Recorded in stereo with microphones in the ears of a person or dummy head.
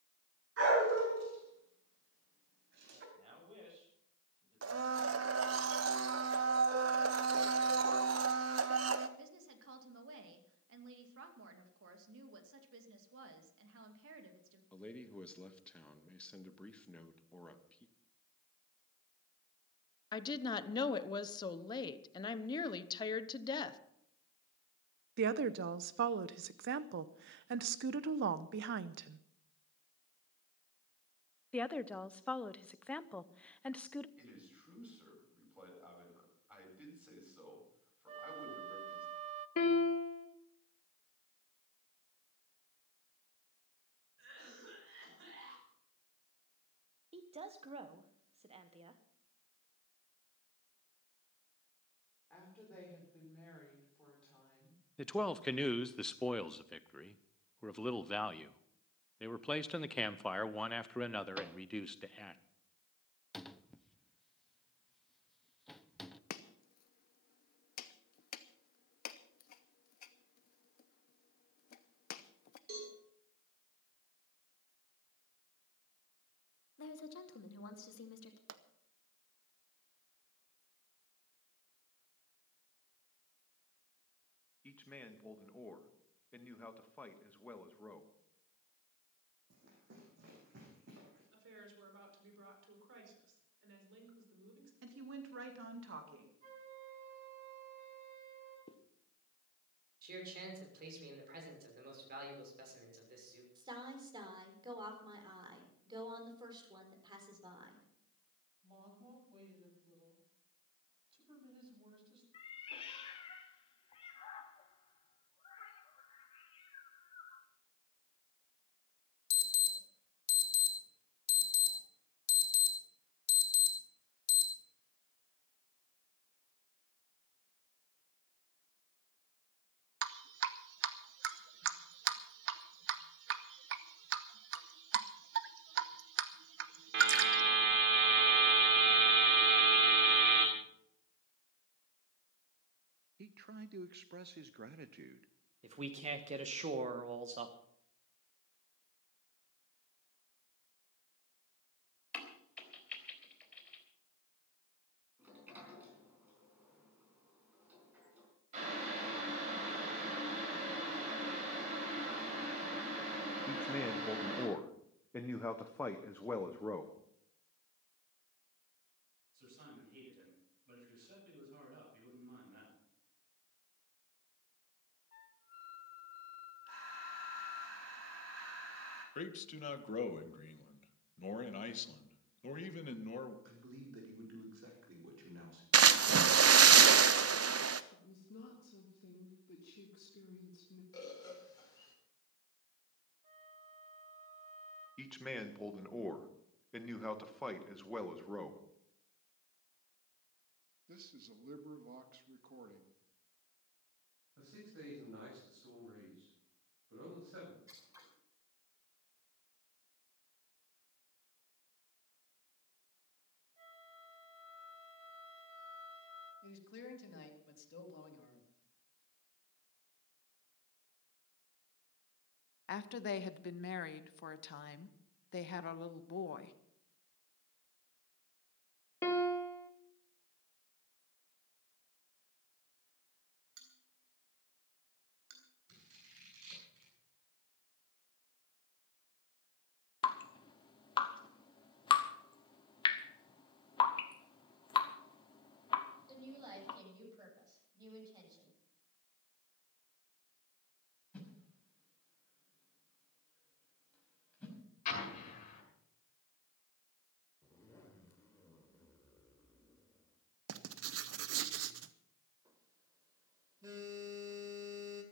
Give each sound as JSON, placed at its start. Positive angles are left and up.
{"t": 0.6, "sound": "a dog barking", "side_deg": -75, "distance_m": 6.0}
{"t": 3.1, "sound": "a man speaking", "side_deg": -35, "distance_m": 9.0}
{"t": 4.6, "sound": "a blender", "side_deg": -70, "distance_m": 1.0}
{"t": 9.2, "sound": "a woman speaking", "side_deg": -80, "distance_m": 2.0}
{"t": 14.7, "sound": "a man speaking", "side_deg": 10, "distance_m": 1.6}
{"t": 20.1, "sound": "a woman speaking", "side_deg": 25, "distance_m": 0.9}
{"t": 25.2, "sound": "a woman speaking", "side_deg": -60, "distance_m": 0.7}
{"t": 31.5, "sound": "a woman speaking", "side_deg": 10, "distance_m": 0.5}
{"t": 34.2, "sound": "a man speaking", "side_deg": -5, "distance_m": 8.5}
{"t": 38.1, "sound": "a flute", "side_deg": -40, "distance_m": 0.7}
{"t": 39.6, "sound": "a piano", "side_deg": 50, "distance_m": 3.0}
{"t": 44.2, "sound": "a cough", "side_deg": -80, "distance_m": 6.5}
{"t": 47.1, "sound": "a woman speaking", "side_deg": -25, "distance_m": 1.1}
{"t": 52.3, "sound": "a woman speaking", "side_deg": 5, "distance_m": 5.0}
{"t": 55.0, "sound": "a man speaking", "side_deg": 5, "distance_m": 0.6}
{"t": 61.4, "sound": "a microwave", "side_deg": -5, "distance_m": 0.6}
{"t": 63.3, "sound": "a cupboard door", "side_deg": 0, "distance_m": 0.7}
{"t": 66.3, "sound": "chopping", "side_deg": 50, "distance_m": 0.7}
{"t": 72.7, "sound": "a cowbell", "side_deg": -45, "distance_m": 6.0}
{"t": 76.8, "sound": "a woman speaking", "side_deg": 80, "distance_m": 2.5}
{"t": 78.5, "sound": "a pop", "side_deg": -70, "distance_m": 0.8}
{"t": 84.6, "sound": "a man speaking", "side_deg": 10, "distance_m": 1.5}
{"t": 89.5, "sound": "running footsteps", "side_deg": -55, "distance_m": 4.0}
{"t": 91.3, "sound": "a woman speaking", "side_deg": -75, "distance_m": 4.5}
{"t": 94.8, "sound": "a woman speaking", "side_deg": -65, "distance_m": 2.0}
{"t": 96.4, "sound": "a flute", "side_deg": -40, "distance_m": 4.5}
{"t": 98.7, "sound": "a zipper", "side_deg": 30, "distance_m": 1.0}
{"t": 100.0, "sound": "a man speaking", "side_deg": -55, "distance_m": 6.0}
{"t": 103.5, "sound": "a woman speaking", "side_deg": -25, "distance_m": 4.0}
{"t": 108.6, "sound": "a woman speaking", "side_deg": -35, "distance_m": 8.5}
{"t": 112.3, "sound": "a cat meowing", "side_deg": 35, "distance_m": 1.4}
{"t": 119.3, "sound": "an alarm", "side_deg": 55, "distance_m": 3.5}
{"t": 130.0, "sound": "dripping", "side_deg": -70, "distance_m": 1.0}
{"t": 136.9, "sound": "a buzzer", "side_deg": -55, "distance_m": 2.5}
{"t": 143.2, "sound": "a man speaking", "side_deg": -45, "distance_m": 0.8}
{"t": 145.6, "sound": "a man speaking", "side_deg": -35, "distance_m": 1.2}
{"t": 152.1, "sound": "a crack", "side_deg": 10, "distance_m": 4.0}
{"t": 155.2, "sound": "a sliding door", "side_deg": -10, "distance_m": 4.5}
{"t": 158.5, "sound": "boiling", "side_deg": -45, "distance_m": 6.5}
{"t": 163.5, "sound": "a man speaking", "side_deg": 15, "distance_m": 0.8}
{"t": 169.3, "sound": "a man speaking", "side_deg": -55, "distance_m": 9.5}
{"t": 175.1, "sound": "a flute", "side_deg": 65, "distance_m": 2.0}
{"t": 176.7, "sound": "breathing", "side_deg": -80, "distance_m": 3.0}
{"t": 179.2, "sound": "a man speaking", "side_deg": 45, "distance_m": 1.7}
{"t": 183.4, "sound": "a man speaking", "side_deg": -70, "distance_m": 4.5}
{"t": 185.7, "sound": "a splash", "side_deg": -70, "distance_m": 0.8}
{"t": 187.9, "sound": "a woman speaking", "side_deg": 60, "distance_m": 3.5}
{"t": 190.9, "sound": "a bird", "side_deg": 20, "distance_m": 5.5}
{"t": 193.2, "sound": "a flute", "side_deg": -40, "distance_m": 4.5}
{"t": 195.0, "sound": "a man speaking", "side_deg": 5, "distance_m": 1.5}
{"t": 200.9, "sound": "a man speaking", "side_deg": -55, "distance_m": 2.0}
{"t": 204.4, "sound": "a man speaking", "side_deg": -85, "distance_m": 7.0}
{"t": 207.7, "sound": "scissors", "side_deg": -15, "distance_m": 4.5}
{"t": 213.6, "sound": "a flute", "side_deg": -35, "distance_m": 6.5}
{"t": 216.4, "sound": "a man speaking", "side_deg": 70, "distance_m": 3.0}
{"t": 222.7, "sound": "a woman speaking", "side_deg": 65, "distance_m": 1.1}
{"t": 229.0, "sound": "a piano", "side_deg": 15, "distance_m": 1.1}
{"t": 233.6, "sound": "a bell", "side_deg": -70, "distance_m": 3.0}
{"t": 235.7, "sound": "scissors", "side_deg": -80, "distance_m": 8.0}
{"t": 240.0, "sound": "dripping", "side_deg": 20, "distance_m": 0.8}
{"t": 246.0, "sound": "a woman speaking", "side_deg": -20, "distance_m": 8.5}
{"t": 251.1, "sound": "a whoosh", "side_deg": 10, "distance_m": 6.0}
{"t": 254.8, "sound": "an explosion", "side_deg": 40, "distance_m": 7.0}
{"t": 257.4, "sound": "a zipper", "side_deg": 15, "distance_m": 2.5}
{"t": 260.5, "sound": "writing", "side_deg": -80, "distance_m": 0.7}
{"t": 262.4, "sound": "a phone buzzing", "side_deg": -20, "distance_m": 2.0}